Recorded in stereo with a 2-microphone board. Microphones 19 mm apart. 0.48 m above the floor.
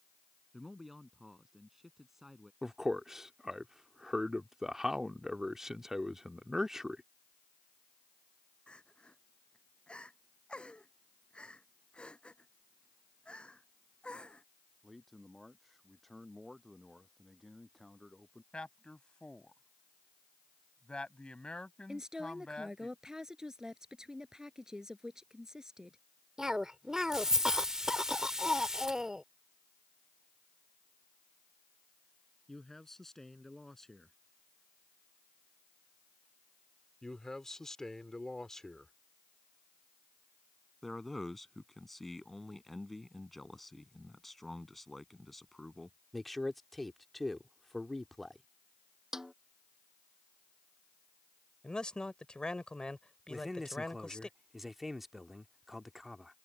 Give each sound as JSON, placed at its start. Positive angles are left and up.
{"t": 0.5, "sound": "a man speaking", "side_deg": 0}
{"t": 2.6, "sound": "a man speaking", "side_deg": -30}
{"t": 8.7, "sound": "crying", "side_deg": 85}
{"t": 14.8, "sound": "a man speaking", "side_deg": 5}
{"t": 18.5, "sound": "a man speaking", "side_deg": 75}
{"t": 21.9, "sound": "a woman speaking", "side_deg": -30}
{"t": 26.4, "sound": "a cough", "side_deg": -40}
{"t": 32.5, "sound": "a man speaking", "side_deg": 15}
{"t": 37.0, "sound": "a man speaking", "side_deg": 25}
{"t": 40.8, "sound": "a man speaking", "side_deg": 5}
{"t": 46.1, "sound": "a man speaking", "side_deg": 0}
{"t": 49.1, "sound": "a snare drum", "side_deg": -25}
{"t": 51.6, "sound": "a man speaking", "side_deg": 60}
{"t": 53.3, "sound": "a man speaking", "side_deg": -10}